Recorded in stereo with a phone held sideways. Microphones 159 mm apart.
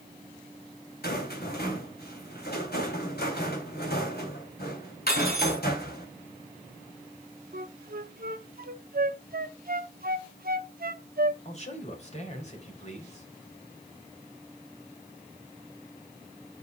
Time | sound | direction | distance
1.0 | a rattle | 80° left | 3.5 m
5.1 | cutlery clinking | 70° left (ahead or behind) | 6.5 m
7.5 | a flute | 70° right (ahead or behind) | 0.9 m
11.4 | a man speaking | 45° left (ahead or behind) | 4 m